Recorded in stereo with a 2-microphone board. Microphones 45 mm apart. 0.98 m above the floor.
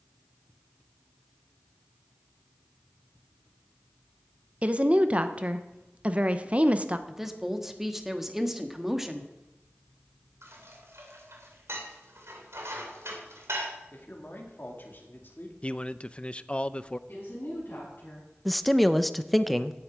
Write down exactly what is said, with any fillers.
It is a new doctor, a very famous doctor. At this bold speech, there was instant commotion. If your mind falters in its lead, he wanted to finish all before. It is a new doctor. The stimulus to thinking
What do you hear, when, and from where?
4.6 s a woman speaking: 30° right (ahead or behind), 0.8 m
7.1 s a woman speaking: 5° right (ahead or behind), 1.3 m
10.4 s dishes clattering: 75° right (ahead or behind), 2.5 m
13.9 s a man speaking: 50° left (ahead or behind), 2 m
15.6 s a man speaking: 25° left (ahead or behind), 0.5 m
17.1 s a woman speaking: 50° left (ahead or behind), 8 m
18.4 s a man speaking: centre (ahead or behind), 0.7 m